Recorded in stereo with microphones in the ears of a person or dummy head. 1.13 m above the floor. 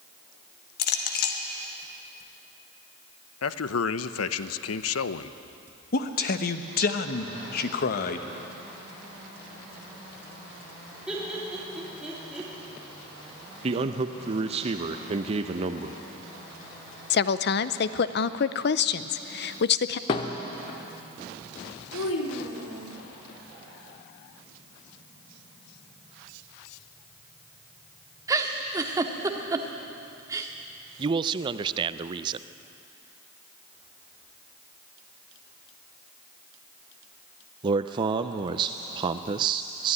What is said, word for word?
After her and his affections came Selwyn. "What have you done?" she cried. He unhooked the receiver and gave a number. Several times they put awkward questions, which the ca- You will soon understand the reason. Lord Fawn was pompous,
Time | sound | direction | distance
0.8 | a clink | 55° left (ahead or behind) | 1.5 m
3.4 | a man speaking | 80° left | 0.8 m
5.9 | a man speaking | 55° left (ahead or behind) | 1.1 m
11.1 | laughter | 5° right (ahead or behind) | 3 m
13.6 | a man speaking | 30° right (ahead or behind) | 0.7 m
17.1 | a woman speaking | 55° left (ahead or behind) | 0.6 m
20.1 | a thud | 20° left (ahead or behind) | 0.8 m
21.9 | a child speaking | 85° left | 3 m
28.3 | a giggle | 20° right (ahead or behind) | 1.3 m
31.0 | a man speaking | 30° right (ahead or behind) | 0.5 m
37.6 | a man speaking | 30° right (ahead or behind) | 0.5 m